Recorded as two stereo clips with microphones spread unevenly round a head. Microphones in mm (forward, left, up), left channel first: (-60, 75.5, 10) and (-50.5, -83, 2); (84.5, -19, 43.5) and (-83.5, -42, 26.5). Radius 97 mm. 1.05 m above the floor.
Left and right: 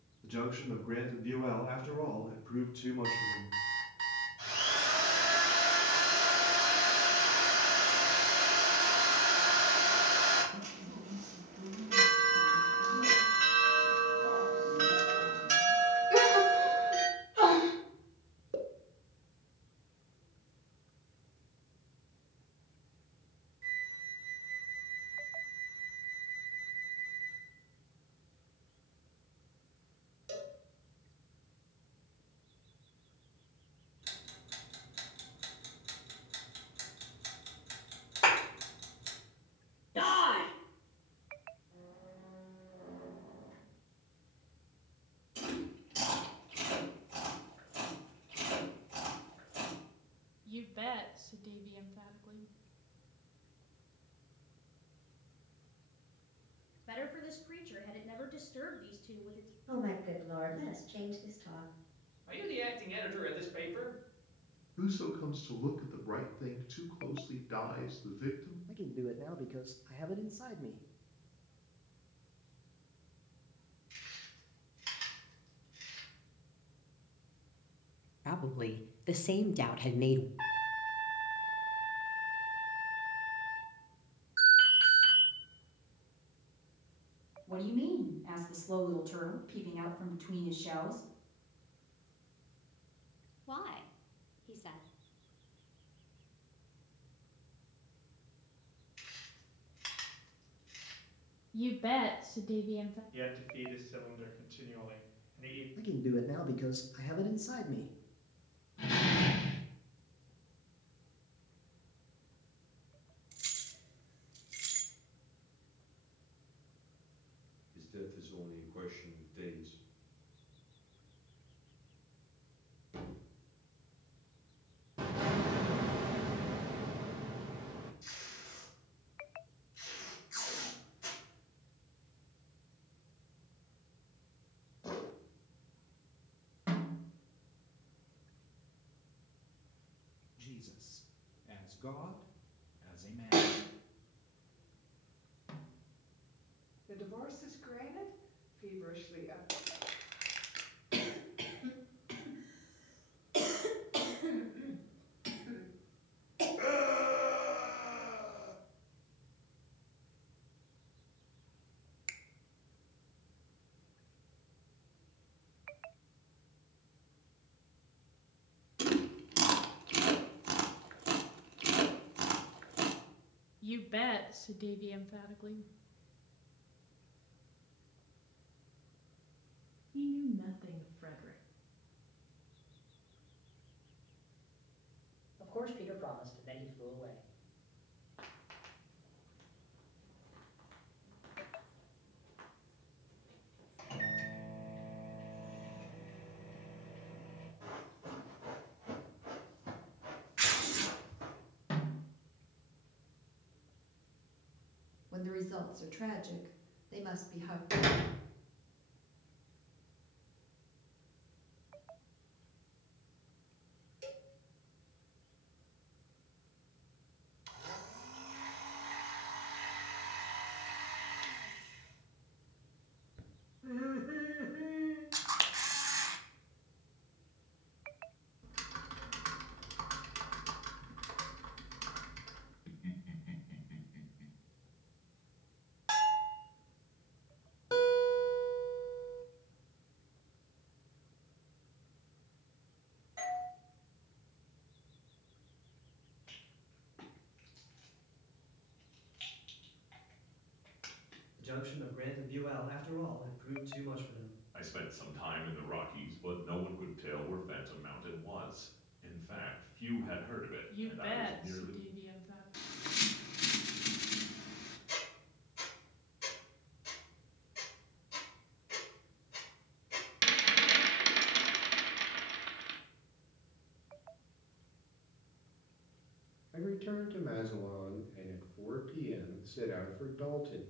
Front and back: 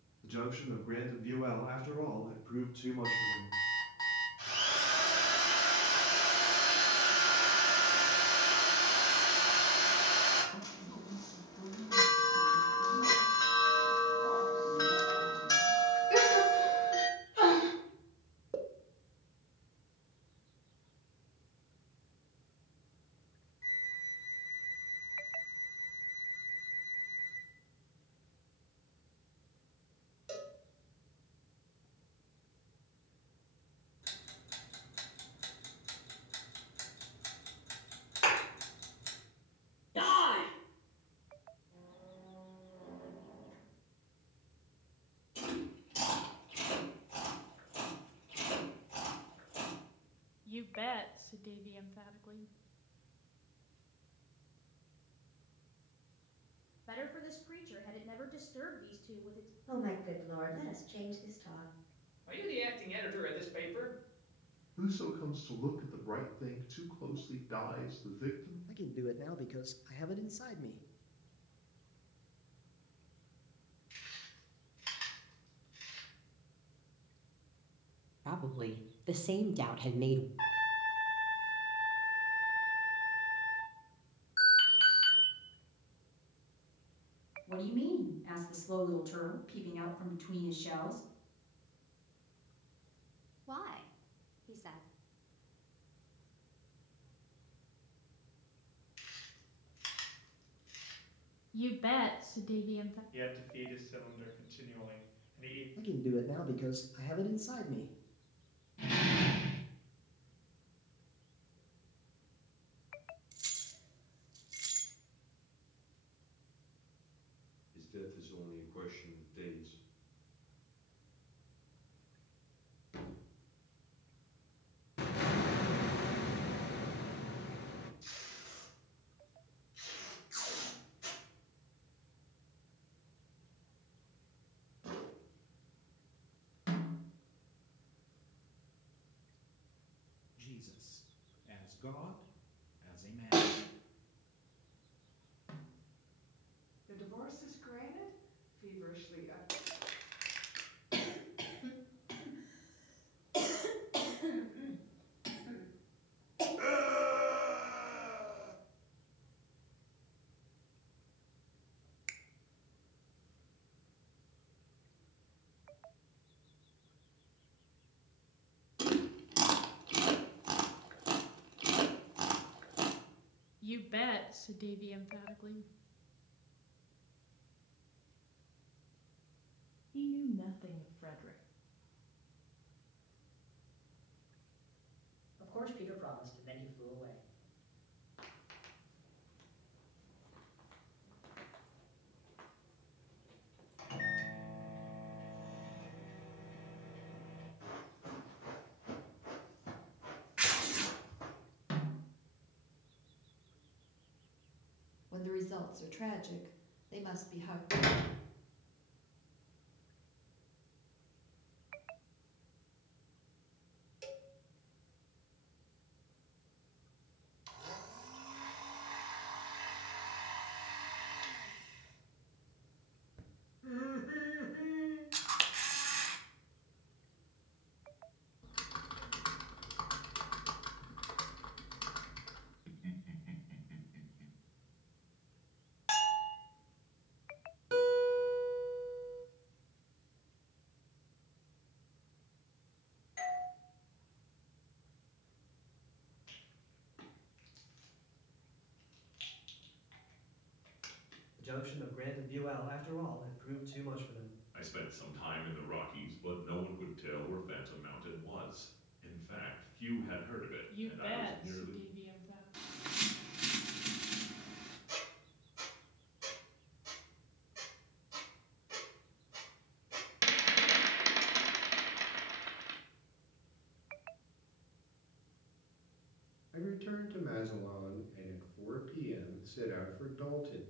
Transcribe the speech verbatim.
The junction of Grant and B O L, after all, had proved too much for him. You bet, said Davy emphatically. Better for this creature had it never disturbed these two with its... Oh, my good Lord, let us change this talk. Are you the acting editor of this paper? Whoso comes to look at the bright thing too closely dies the victim. I can do it now because I have it inside me. Probably the same doubt had made... What do you mean? Asked the slow little turtle, peeping out from between his shells. Why? He said. You bet, said Davy emphatically. He had to feed his cylinder continually. And he... I can do it now because I have it inside me. His death is only a question of days. Jesus, as God, as a man. The divorce is granted? Feverishly up. You bet, said Davy emphatically. He knew nothing of Frederick. Of course Peter promised, and then he flew away. When the results are tragic, they must be hugged. The junction of Grant and B O L, after all, had proved too much for them. I spent some time in the Rockies, but no one could tell where Phantom Mountain was. In fact, few had heard of it. You and bet, I was nearly... said Davy emphatically. I returned to Mazatlan and at four p m set out for Dalton.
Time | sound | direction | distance
0.2 | a man speaking | 10° left | 2 m
3.0 | an alarm clock | 60° right | 0.8 m
4.4 | a drill | 25° right | 4.5 m
10.5 | a chime | 50° right | 0.7 m
16.1 | a gasp | 30° right | 3.5 m
18.5 | a pop | 100° right | 1.0 m
23.6 | a flute | 65° right | 0.7 m
30.3 | a cowbell | 85° right | 1.8 m
34.0 | ticking | 70° right | 1.9 m
38.2 | a clap | 20° left | 3.5 m
40.0 | a shout | 55° left | 0.6 m
41.7 | a squeak | 35° right | 4 m
45.4 | chewing | 50° right | 4.5 m
50.5 | a woman speaking | 70° right | 0.7 m
56.9 | a woman speaking | 85° left | 0.9 m
59.7 | a woman speaking | 50° right | 3 m
62.3 | a man speaking | 45° right | 4 m
64.8 | a man speaking | 80° left | 1.3 m
68.7 | a man speaking | 10° right | 0.6 m
73.9 | chewing | 75° right | 3.5 m
78.2 | a woman speaking | 130° left | 0.7 m
80.4 | a trumpet | straight ahead | 1.3 m
84.4 | an alarm | 40° right | 1.8 m
87.5 | a woman speaking | 20° right | 2.5 m
93.5 | a woman speaking | 135° left | 0.8 m
99.0 | chewing | 5° left | 1.4 m
101.5 | a woman speaking | 20° left | 0.5 m
103.1 | a man speaking | 30° right | 2.5 m
105.8 | a man speaking | 70° left | 1.1 m
108.8 | a door slam | 60° left | 1.6 m
113.3 | keys jangling | 105° right | 0.6 m
117.7 | a man speaking | 40° right | 3.5 m
122.9 | a thud | 20° right | 1.3 m
125.0 | an explosion | 20° right | 0.7 m
128.0 | tape being pulled | 40° left | 3 m
134.8 | a whoosh | 160° left | 0.7 m
136.7 | a snare drum | 5° right | 2.5 m
140.4 | a man speaking | 35° left | 1.0 m
143.3 | a snare drum | 105° right | 1.7 m
145.5 | a snare drum | 55° left | 0.8 m
146.9 | a woman speaking | 20° left | 3 m
149.5 | crushing | 125° right | 1.1 m
150.9 | a cough | 60° right | 3 m
156.6 | a shout | 100° left | 1.6 m
162.1 | a finger snap | 150° right | 0.5 m
168.8 | chewing | 105° right | 0.8 m
173.6 | a woman speaking | 50° left | 0.6 m
179.9 | a woman speaking | 45° right | 0.8 m
185.4 | a man speaking | 25° left | 3 m
188.2 | footsteps | 5° right | 2 m
193.8 | a microwave | 30° left | 1.5 m
197.6 | running footsteps | 15° right | 3.5 m
200.4 | tearing paper | 90° right | 1.0 m
201.7 | a snare drum | 30° left | 1.8 m
205.1 | a woman speaking | 45° right | 1.5 m
207.7 | a door slam | 30° right | 1.7 m
214.0 | a cowbell | 85° right | 1.5 m
217.5 | a blender | 105° right | 1.1 m
223.6 | laughter | 5° right | 1.4 m
225.1 | a camera shutter | 145° right | 1.1 m
228.4 | typing on a keyboard | 55° right | 0.7 m
232.7 | laughter | 105° left | 1.6 m
235.9 | a bell | 35° right | 1.0 m
237.7 | a guitar | 155° left | 1.0 m
243.2 | a doorbell | 20° right | 1.7 m
246.3 | a rattle | 10° left | 1.7 m
251.4 | a man speaking | 70° right | 4 m
254.5 | a man speaking | 15° right | 4 m
260.7 | a woman speaking | 65° left | 1.5 m
262.5 | a bird | 105° left | 1.0 m
264.9 | a squeak | 115° left | 1.3 m
270.2 | a rattle | 95° right | 0.7 m
276.5 | a man speaking | 25° left | 2 m